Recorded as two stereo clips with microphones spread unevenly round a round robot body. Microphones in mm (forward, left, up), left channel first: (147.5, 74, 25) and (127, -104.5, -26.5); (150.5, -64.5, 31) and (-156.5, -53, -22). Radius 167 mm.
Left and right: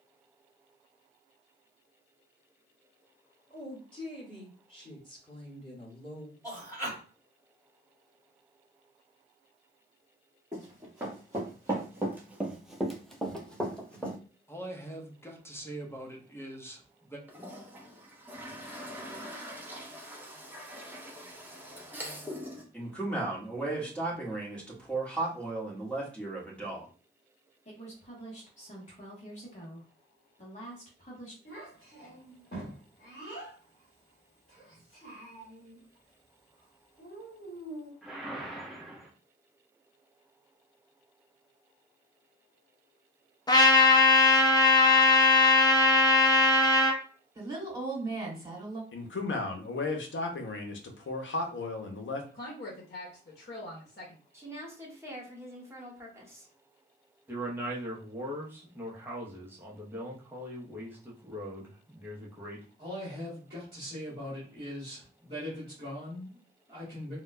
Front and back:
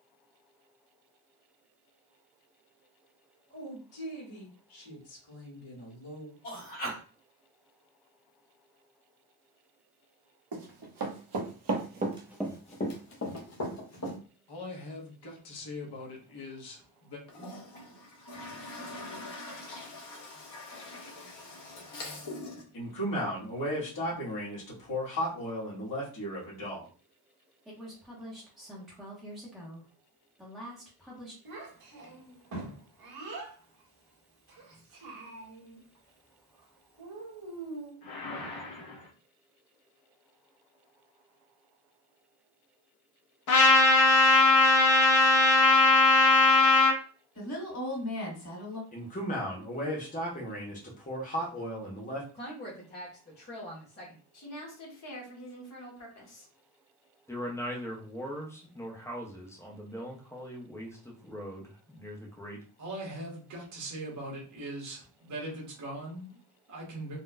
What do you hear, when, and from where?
3.5 s a woman speaking: 15° left, 2.0 m
6.4 s a man speaking: 5° left, 2 m
10.5 s running footsteps: straight behind, 1.7 m; by 14.2 s 10° left, 1.9 m
14.5 s a man speaking: straight ahead, 1.0 m
17.3 s a toilet flushing: 30° right, 0.9 m
22.7 s a man speaking: 10° right, 1.4 m
27.6 s a woman speaking: 115° left, 0.9 m
31.4 s a child speaking: 155° left, 1.7 m
38.0 s a whoosh: 15° right, 1.0 m
43.5 s a trumpet: 5° left, 0.8 m
47.4 s a woman speaking: 30° right, 2 m
48.9 s a man speaking: 70° left, 0.7 m
52.3 s a woman speaking: 60° left, 0.9 m
54.3 s a woman speaking: 35° right, 1.4 m
57.3 s a man speaking: 95° right, 0.7 m
62.8 s a man speaking: 165° right, 1.4 m